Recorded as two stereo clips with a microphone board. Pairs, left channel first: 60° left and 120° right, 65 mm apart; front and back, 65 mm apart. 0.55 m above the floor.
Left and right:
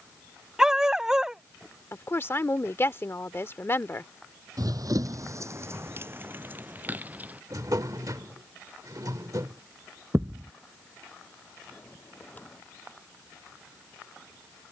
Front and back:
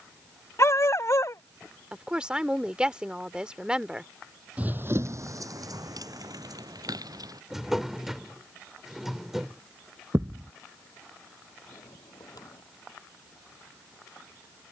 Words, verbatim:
Of course, I'm only guessing all this, remember.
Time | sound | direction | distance
0.6 | a dog barking | 40° right | ?
1.9 | a woman speaking | 105° left | ?
4.6 | running footsteps | 115° right | ?
7.5 | a drawer | 95° right | ?
10.1 | a thud | 165° right | ?
11.7 | a bell | straight ahead | ?